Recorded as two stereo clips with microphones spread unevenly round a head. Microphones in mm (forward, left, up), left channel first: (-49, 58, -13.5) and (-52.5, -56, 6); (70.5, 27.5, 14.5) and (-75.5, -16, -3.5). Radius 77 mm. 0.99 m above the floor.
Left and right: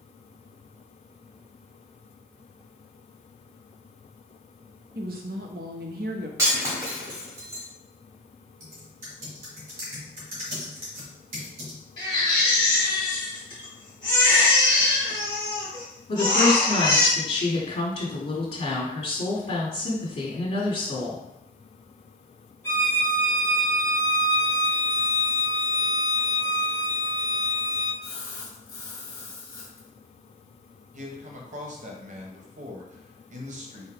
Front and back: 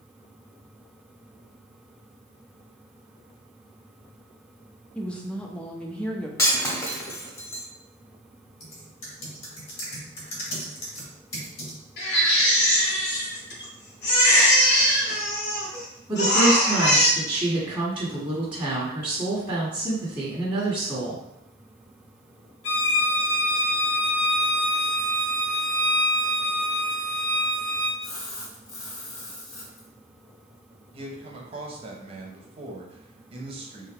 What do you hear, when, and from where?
5.0 s a woman speaking: 70° right, 0.7 m
6.4 s breaking glass: 40° right, 1.0 m
8.6 s typing on a keyboard: 40° right, 2 m
12.0 s a baby crying: 20° left, 1.6 m
16.1 s a woman speaking: 115° left, 1.7 m
22.6 s a violin: 15° left, 1.7 m
28.0 s a splash: 55° left, 1.3 m
30.9 s a man speaking: 110° right, 1.1 m